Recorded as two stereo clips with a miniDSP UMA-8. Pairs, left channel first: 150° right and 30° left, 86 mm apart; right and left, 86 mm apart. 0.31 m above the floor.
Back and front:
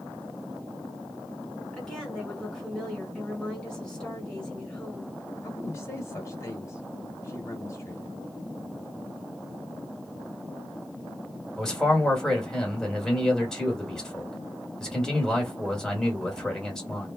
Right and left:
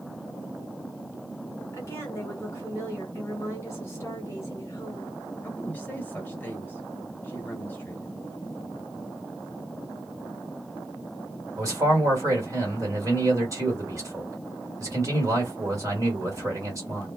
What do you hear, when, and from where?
1.7 s a woman speaking: 80° right, 1.6 m
5.4 s a man speaking: 140° right, 1.1 m
11.6 s a man speaking: 130° left, 1.5 m